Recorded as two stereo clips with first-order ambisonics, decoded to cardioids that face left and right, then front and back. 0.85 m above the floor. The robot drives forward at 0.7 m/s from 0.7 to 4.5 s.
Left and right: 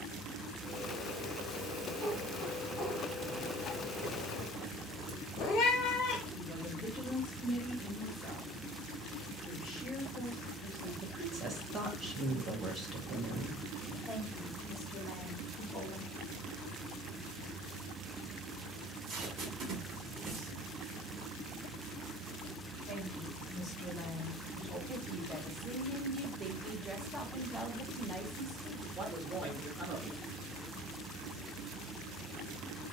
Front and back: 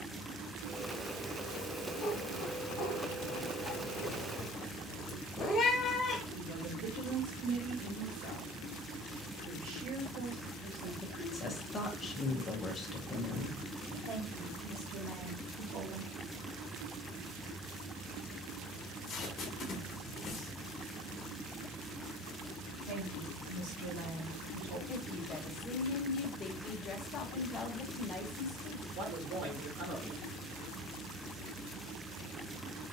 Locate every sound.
2.0 s a cat meowing: 25° left, 2.5 m; by 6.2 s 60° left, 1.2 m
6.3 s a woman speaking: 170° left, 3 m
11.0 s a woman speaking: 45° right, 0.9 m
14.1 s a woman speaking: 155° left, 2.0 m
18.8 s tape being pulled: 45° right, 1.2 m
22.9 s a woman speaking: 165° left, 3 m
24.9 s a woman speaking: 35° right, 1.0 m
28.9 s a man speaking: 165° right, 2.5 m